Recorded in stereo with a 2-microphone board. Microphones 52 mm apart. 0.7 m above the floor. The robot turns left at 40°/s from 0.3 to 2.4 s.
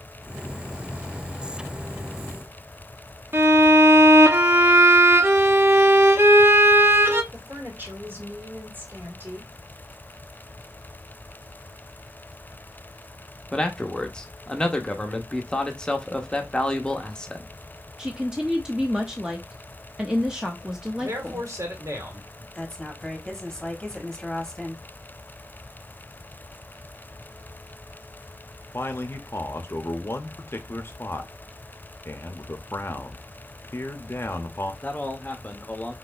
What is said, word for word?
The furniture was mean and scanty. But afterwards, another government bethought itself of that valuable asset. She continued to be much liked, and in the shop was delightful. Therefore set it down. That's not very businesslike, is it, Mister Austen? Finally he paused over one particular spot, and with a frown, peered down upon... That all happened a long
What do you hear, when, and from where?
3.3 s a violin: 45° right (ahead or behind), 0.8 m
7.3 s a woman speaking: 40° right (ahead or behind), 2.5 m
13.5 s a man speaking: 15° left (ahead or behind), 0.9 m
18.0 s a woman speaking: 10° right (ahead or behind), 0.8 m
21.0 s a man speaking: 70° right (ahead or behind), 2.0 m
22.6 s a woman speaking: 10° left (ahead or behind), 1.7 m
28.7 s a man speaking: 45° left (ahead or behind), 0.8 m
34.8 s a man speaking: 30° left (ahead or behind), 0.9 m